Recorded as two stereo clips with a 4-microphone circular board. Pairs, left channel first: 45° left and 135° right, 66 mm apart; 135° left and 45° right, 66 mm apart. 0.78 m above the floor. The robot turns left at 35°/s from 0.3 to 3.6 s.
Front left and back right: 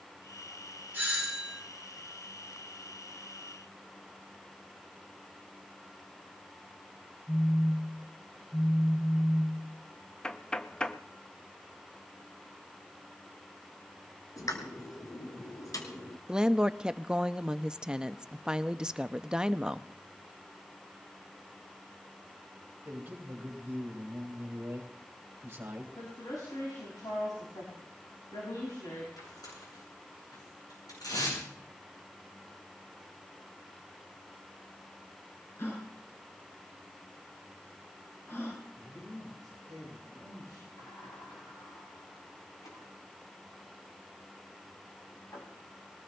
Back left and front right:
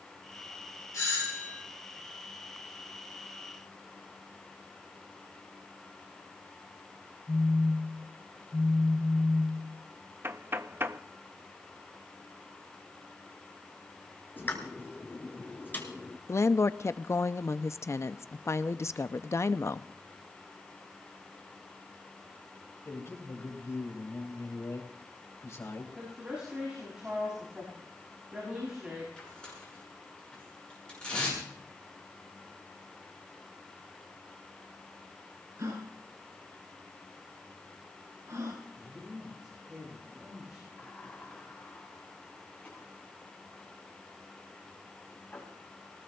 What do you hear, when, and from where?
0.9 s a doorbell: 165° left, 4 m; by 1.6 s 140° left, 4 m
7.3 s a phone buzzing: 90° left, 3 m
10.2 s knocking: 25° right, 0.6 m
14.4 s a pop: 75° left, 2 m
16.3 s a woman speaking: 150° left, 0.6 m
22.9 s a man speaking: 165° left, 3 m
26.0 s a woman speaking: 30° left, 6 m
29.2 s tearing paper: 55° left, 10 m
35.6 s a gasp: 5° right, 6 m
38.8 s a man speaking: 40° left, 9 m
40.8 s a sliding door: 70° left, 6.5 m